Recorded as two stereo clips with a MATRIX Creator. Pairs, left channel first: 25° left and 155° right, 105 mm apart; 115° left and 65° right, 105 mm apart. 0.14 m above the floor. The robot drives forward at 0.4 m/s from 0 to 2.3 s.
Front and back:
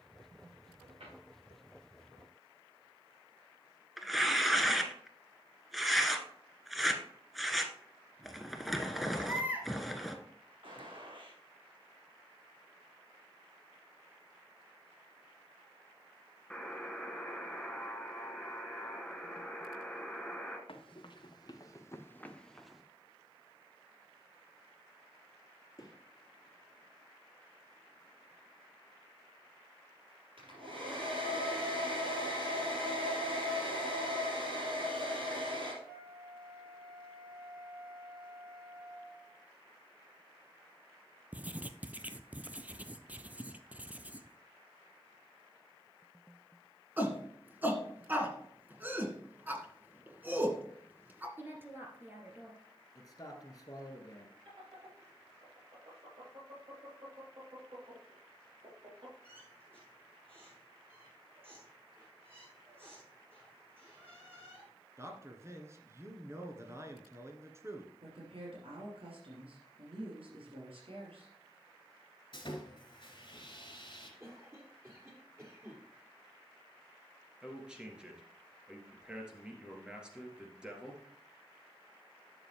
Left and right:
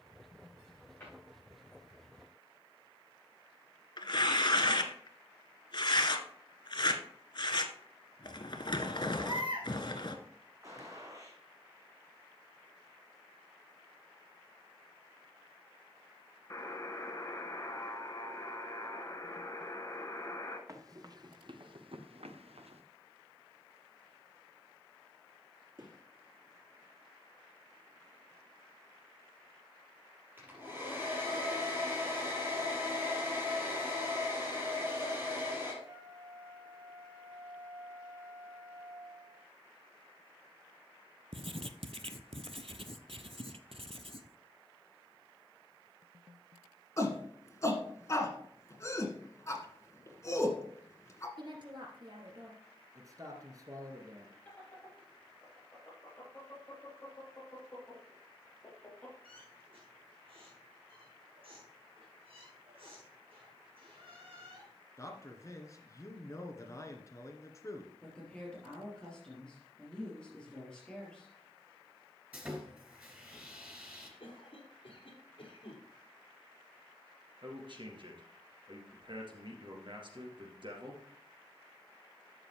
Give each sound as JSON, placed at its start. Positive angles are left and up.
{"t": 1.0, "sound": "a cupboard door", "azimuth_deg": 180, "distance_m": 6.0}
{"t": 4.0, "sound": "tearing paper", "azimuth_deg": 115, "distance_m": 0.9}
{"t": 9.2, "sound": "a baby crying", "azimuth_deg": -90, "distance_m": 2.0}
{"t": 10.6, "sound": "a gunshot", "azimuth_deg": -125, "distance_m": 2.5}
{"t": 16.5, "sound": "a buzzer", "azimuth_deg": 100, "distance_m": 1.2}
{"t": 20.7, "sound": "running footsteps", "azimuth_deg": -10, "distance_m": 1.6}
{"t": 25.8, "sound": "a gunshot", "azimuth_deg": -25, "distance_m": 3.5}
{"t": 30.4, "sound": "a hair dryer", "azimuth_deg": -135, "distance_m": 4.0}
{"t": 35.8, "sound": "a flute", "azimuth_deg": -5, "distance_m": 3.0}
{"t": 41.3, "sound": "writing", "azimuth_deg": -85, "distance_m": 0.6}
{"t": 47.0, "sound": "a shout", "azimuth_deg": 145, "distance_m": 1.8}
{"t": 51.4, "sound": "a woman speaking", "azimuth_deg": -95, "distance_m": 2.5}
{"t": 53.0, "sound": "a man speaking", "azimuth_deg": -20, "distance_m": 1.9}
{"t": 54.5, "sound": "laughter", "azimuth_deg": -175, "distance_m": 3.5}
{"t": 59.2, "sound": "a squeak", "azimuth_deg": -90, "distance_m": 4.5}
{"t": 65.0, "sound": "a man speaking", "azimuth_deg": 155, "distance_m": 1.5}
{"t": 68.0, "sound": "a woman speaking", "azimuth_deg": -170, "distance_m": 3.5}
{"t": 72.3, "sound": "sawing", "azimuth_deg": 5, "distance_m": 2.5}
{"t": 74.2, "sound": "a cough", "azimuth_deg": 140, "distance_m": 4.5}
{"t": 77.4, "sound": "a man speaking", "azimuth_deg": -80, "distance_m": 2.5}